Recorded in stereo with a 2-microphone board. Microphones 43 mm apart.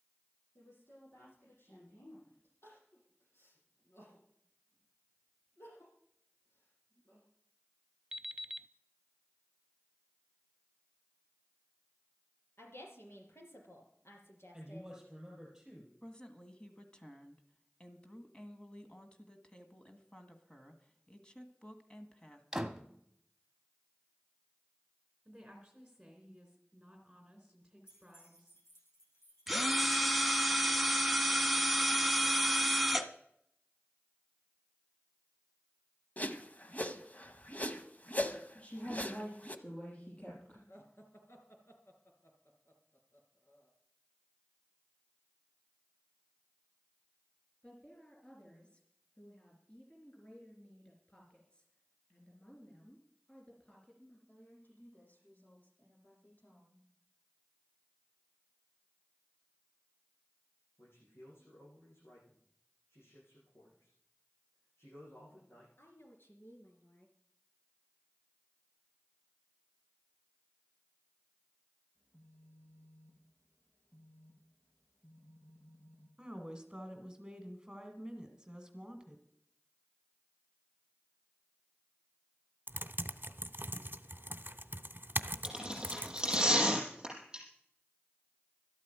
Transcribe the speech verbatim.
There was still a basket of champagne left. No. No. No. I guess you mean principal, I suggested. And you must remember, too. Presently he returned and threw angrily onto the table in front of her a checkbook and passed. Did they actually say he is not honest and takes bribes? She had liked the way he kept. But there are others who have even greater need of pockets, and among them are the pocket. A failure to do this results in a breathy tone. When she feels her ovaries ripen, she shifts her quarters. She goes off at night. I know what you mean, my lord. I always thought it was made in five minutes, as wanted.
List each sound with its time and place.
0.6 s a woman speaking: 65° left (ahead or behind), 7.5 m
2.6 s crying: 75° left (ahead or behind), 6.5 m
8.1 s an alarm clock: 15° right (ahead or behind), 0.6 m
12.6 s a woman speaking: 80° left, 5 m
14.5 s a woman speaking: 5° right (ahead or behind), 4.5 m
16.0 s a woman speaking: 25° left (ahead or behind), 1.7 m
22.5 s a door slam: 10° right (ahead or behind), 1.0 m
25.2 s a woman speaking: 5° right (ahead or behind), 3 m
27.9 s keys jangling: 75° left (ahead or behind), 8.5 m
29.5 s a drill: centre (ahead or behind), 0.9 m
36.2 s a whoosh: 40° left (ahead or behind), 0.9 m
38.5 s a woman speaking: 30° left (ahead or behind), 6 m
40.7 s laughter: 70° left (ahead or behind), 3.5 m
47.6 s a woman speaking: 25° left (ahead or behind), 4 m
54.3 s a woman speaking: 50° left (ahead or behind), 9 m
60.8 s a man speaking: 70° left (ahead or behind), 9.5 m
65.8 s a woman speaking: 65° left (ahead or behind), 3 m
72.0 s a phone buzzing: 85° left, 9.5 m
76.2 s a woman speaking: 15° right (ahead or behind), 1.8 m
82.7 s typing on a keyboard: 55° right (ahead or behind), 0.7 m
85.4 s tearing paper: 20° right (ahead or behind), 5 m